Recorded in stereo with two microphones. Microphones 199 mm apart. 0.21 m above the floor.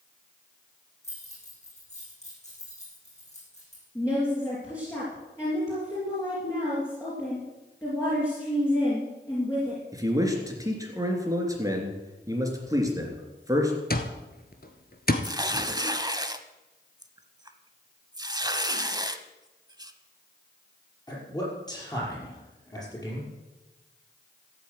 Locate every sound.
1.0 s keys jangling: 35° left (ahead or behind), 6.5 m
4.0 s a woman speaking: 15° left (ahead or behind), 4.5 m
9.9 s a man speaking: 15° right (ahead or behind), 3 m
13.9 s an alarm clock: 50° left (ahead or behind), 1.3 m
15.2 s tearing paper: 20° right (ahead or behind), 0.8 m
21.1 s a man speaking: 20° left (ahead or behind), 6 m